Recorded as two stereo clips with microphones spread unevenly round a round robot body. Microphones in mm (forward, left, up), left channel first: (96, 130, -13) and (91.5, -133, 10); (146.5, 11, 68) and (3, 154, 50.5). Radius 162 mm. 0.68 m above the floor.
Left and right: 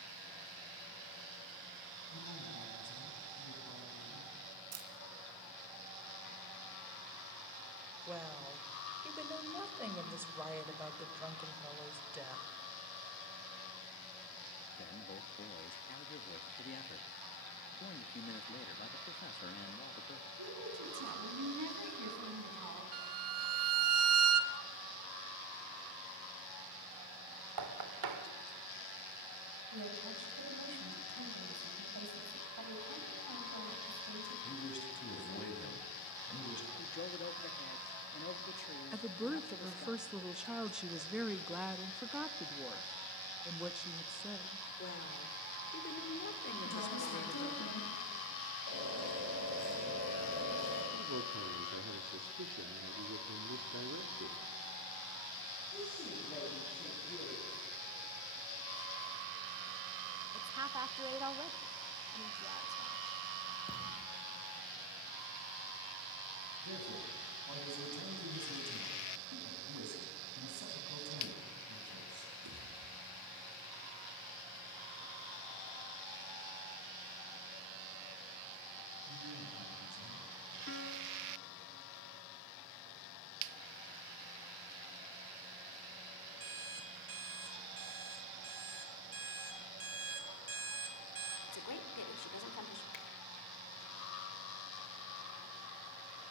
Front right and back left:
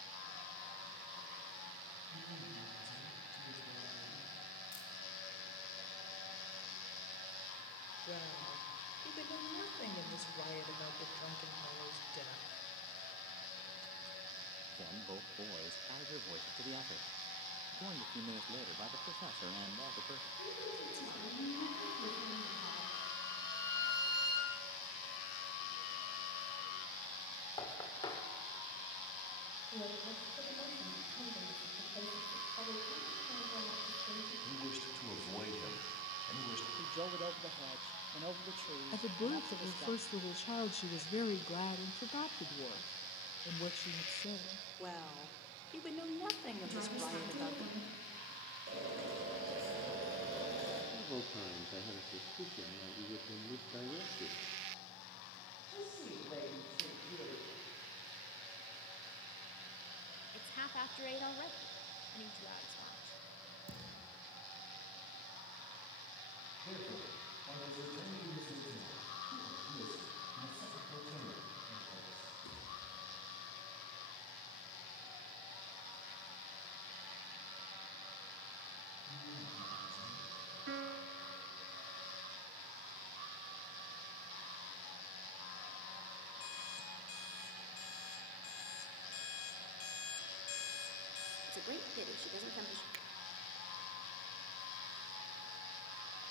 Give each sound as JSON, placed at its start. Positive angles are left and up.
{"t": 2.1, "sound": "a woman speaking", "azimuth_deg": 130, "distance_m": 4.5}
{"t": 4.7, "sound": "a camera shutter", "azimuth_deg": -95, "distance_m": 3.0}
{"t": 8.1, "sound": "a woman speaking", "azimuth_deg": -10, "distance_m": 3.0}
{"t": 14.7, "sound": "a man speaking", "azimuth_deg": 105, "distance_m": 1.0}
{"t": 20.4, "sound": "a woman speaking", "azimuth_deg": -80, "distance_m": 6.0}
{"t": 22.9, "sound": "a violin", "azimuth_deg": -120, "distance_m": 0.9}
{"t": 27.6, "sound": "knocking", "azimuth_deg": -120, "distance_m": 1.9}
{"t": 29.7, "sound": "a woman speaking", "azimuth_deg": -130, "distance_m": 4.5}
{"t": 34.4, "sound": "a man speaking", "azimuth_deg": 40, "distance_m": 4.0}
{"t": 36.8, "sound": "a man speaking", "azimuth_deg": 100, "distance_m": 1.3}
{"t": 38.9, "sound": "a woman speaking", "azimuth_deg": 0, "distance_m": 0.8}
{"t": 44.8, "sound": "a woman speaking", "azimuth_deg": 45, "distance_m": 3.0}
{"t": 46.6, "sound": "a woman speaking", "azimuth_deg": 120, "distance_m": 6.5}
{"t": 48.7, "sound": "a drill", "azimuth_deg": 115, "distance_m": 10.0}
{"t": 50.9, "sound": "a man speaking", "azimuth_deg": -135, "distance_m": 1.4}
{"t": 55.7, "sound": "a woman speaking", "azimuth_deg": 35, "distance_m": 6.5}
{"t": 60.3, "sound": "a woman speaking", "azimuth_deg": -15, "distance_m": 1.1}
{"t": 63.7, "sound": "a thud", "azimuth_deg": 175, "distance_m": 4.5}
{"t": 66.6, "sound": "a man speaking", "azimuth_deg": -130, "distance_m": 5.5}
{"t": 72.4, "sound": "a pop", "azimuth_deg": -75, "distance_m": 4.0}
{"t": 79.1, "sound": "a woman speaking", "azimuth_deg": -90, "distance_m": 7.0}
{"t": 80.7, "sound": "a piano", "azimuth_deg": 140, "distance_m": 1.1}
{"t": 86.4, "sound": "an alarm clock", "azimuth_deg": -55, "distance_m": 3.0}
{"t": 91.5, "sound": "a woman speaking", "azimuth_deg": 115, "distance_m": 1.8}
{"t": 92.9, "sound": "a finger snap", "azimuth_deg": 150, "distance_m": 1.8}